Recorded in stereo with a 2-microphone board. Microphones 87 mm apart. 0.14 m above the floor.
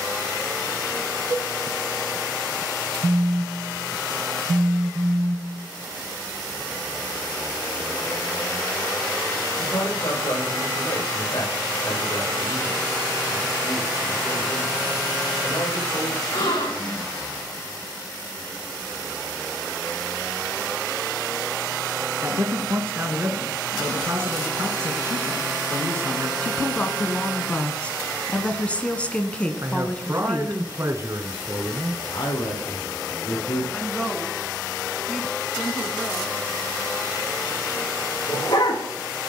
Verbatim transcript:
With the pump down the river, so the positive deposit for summer. She pulled off her long gloves and let her sealskin cape fall at her feet. I have pride and pleasure in clothing, I reckon. With you. And Rose, sweet, gentle girl.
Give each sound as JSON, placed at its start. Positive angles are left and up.
{"t": 1.3, "sound": "a cowbell", "side_deg": -40, "distance_m": 1.0}
{"t": 3.0, "sound": "a phone buzzing", "side_deg": -70, "distance_m": 1.3}
{"t": 9.6, "sound": "a man speaking", "side_deg": 65, "distance_m": 8.5}
{"t": 16.3, "sound": "a gasp", "side_deg": 80, "distance_m": 7.0}
{"t": 22.2, "sound": "a man speaking", "side_deg": -30, "distance_m": 1.8}
{"t": 26.4, "sound": "a woman speaking", "side_deg": 15, "distance_m": 1.4}
{"t": 29.6, "sound": "a man speaking", "side_deg": -40, "distance_m": 1.3}
{"t": 32.1, "sound": "a man speaking", "side_deg": 70, "distance_m": 4.5}
{"t": 33.7, "sound": "a woman speaking", "side_deg": 10, "distance_m": 1.6}
{"t": 38.3, "sound": "a dog barking", "side_deg": 75, "distance_m": 6.0}